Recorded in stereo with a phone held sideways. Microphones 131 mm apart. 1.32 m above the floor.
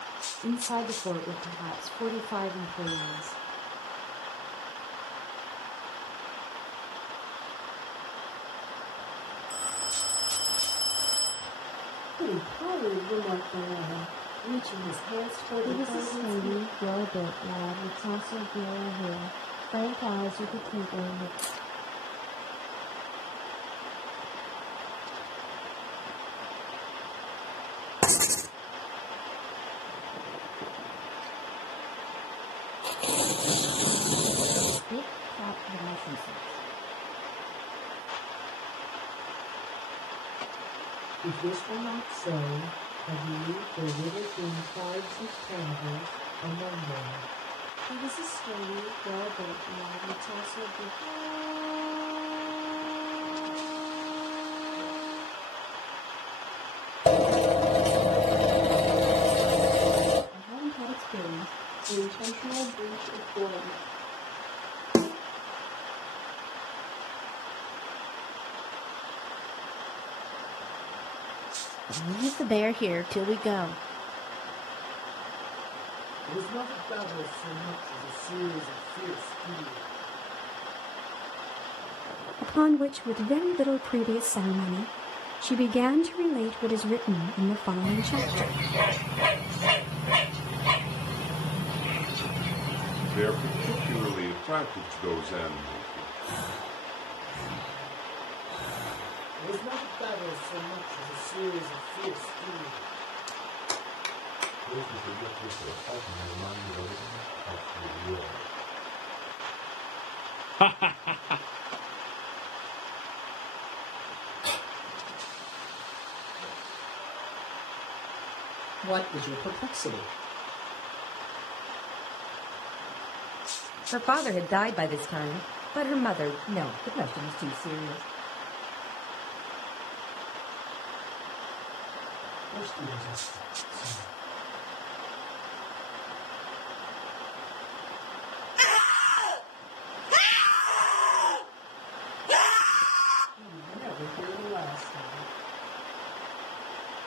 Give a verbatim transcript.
Inside the fort were perhaps forty-five employees. Pretty tired, remarked Diana, reaching his hands toward the fire. He was a sturdy, well-built lad with tousled yellow hair, frank eyes with a twinkle in them. Big top licenses. If this were not so, I believe there would have been tribes of cannibals among them. He was a sturdy, well-built lad with tousled hair. I haven't had experience in intentional breach of form. Leave the bear here till we go. It was not a battle so much as a series of fierce duels, upon which, with very little previous ceremony, she began to relate what is written in the following chapter. They are particularly attracted to those animals. It was not a battle so much as a series of fierce duels. This is the look with the fighting reminder of the war. Ha ha ha ha! What is your perplexity? Her father had died by this time, but her mother, no, the question was too serious. Never hear the last time.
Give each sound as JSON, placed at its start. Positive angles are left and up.
{"t": 0.4, "sound": "a woman speaking", "side_deg": -30, "distance_m": 1.5}
{"t": 2.9, "sound": "a piano", "side_deg": 40, "distance_m": 3.5}
{"t": 9.5, "sound": "a phone ringing", "side_deg": 40, "distance_m": 1.3}
{"t": 12.2, "sound": "a woman speaking", "side_deg": -30, "distance_m": 4.5}
{"t": 15.7, "sound": "a woman speaking", "side_deg": 35, "distance_m": 0.9}
{"t": 21.4, "sound": "a camera shutter", "side_deg": -35, "distance_m": 2.5}
{"t": 28.0, "sound": "writing", "side_deg": -20, "distance_m": 0.6}
{"t": 32.8, "sound": "tearing paper", "side_deg": 45, "distance_m": 0.6}
{"t": 34.9, "sound": "a woman speaking", "side_deg": 50, "distance_m": 0.9}
{"t": 41.2, "sound": "a woman speaking", "side_deg": -25, "distance_m": 4.5}
{"t": 47.9, "sound": "a woman speaking", "side_deg": -40, "distance_m": 2.5}
{"t": 51.0, "sound": "a violin", "side_deg": 25, "distance_m": 1.3}
{"t": 57.1, "sound": "a drill", "side_deg": 55, "distance_m": 2.5}
{"t": 60.3, "sound": "a woman speaking", "side_deg": -75, "distance_m": 2.5}
{"t": 61.9, "sound": "a woman speaking", "side_deg": -45, "distance_m": 5.0}
{"t": 65.0, "sound": "a snare drum", "side_deg": -25, "distance_m": 1.0}
{"t": 71.9, "sound": "a woman speaking", "side_deg": 5, "distance_m": 0.5}
{"t": 76.3, "sound": "a man speaking", "side_deg": 15, "distance_m": 3.0}
{"t": 82.4, "sound": "a woman speaking", "side_deg": -5, "distance_m": 0.9}
{"t": 87.8, "sound": "a bird", "side_deg": -30, "distance_m": 3.5}
{"t": 93.1, "sound": "a man speaking", "side_deg": 5, "distance_m": 3.5}
{"t": 96.2, "sound": "a gasp", "side_deg": 45, "distance_m": 2.5}
{"t": 99.4, "sound": "a man speaking", "side_deg": -50, "distance_m": 4.5}
{"t": 103.3, "sound": "a clap", "side_deg": 50, "distance_m": 2.0}
{"t": 104.7, "sound": "a man speaking", "side_deg": -65, "distance_m": 6.5}
{"t": 110.6, "sound": "laughter", "side_deg": 70, "distance_m": 0.6}
{"t": 114.4, "sound": "breathing", "side_deg": 45, "distance_m": 4.0}
{"t": 118.8, "sound": "a man speaking", "side_deg": 30, "distance_m": 3.0}
{"t": 123.9, "sound": "a woman speaking", "side_deg": 15, "distance_m": 1.1}
{"t": 126.5, "sound": "a woman speaking", "side_deg": -5, "distance_m": 1.4}
{"t": 132.5, "sound": "a man speaking", "side_deg": 50, "distance_m": 4.0}
{"t": 138.6, "sound": "a scream", "side_deg": 70, "distance_m": 1.1}
{"t": 143.4, "sound": "a woman speaking", "side_deg": -30, "distance_m": 6.0}